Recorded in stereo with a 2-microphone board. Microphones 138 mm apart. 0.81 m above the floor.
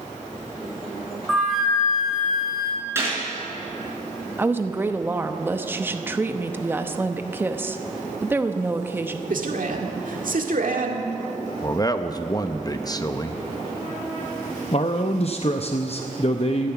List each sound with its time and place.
1.3 s a flute: centre (ahead or behind), 3.5 m
3.0 s a gunshot: 20° right (ahead or behind), 5 m
4.4 s a woman speaking: 15° right (ahead or behind), 0.8 m
9.3 s a man speaking: 70° right (ahead or behind), 1.9 m
11.6 s a man speaking: 25° left (ahead or behind), 0.7 m
14.7 s a man speaking: 45° left (ahead or behind), 0.6 m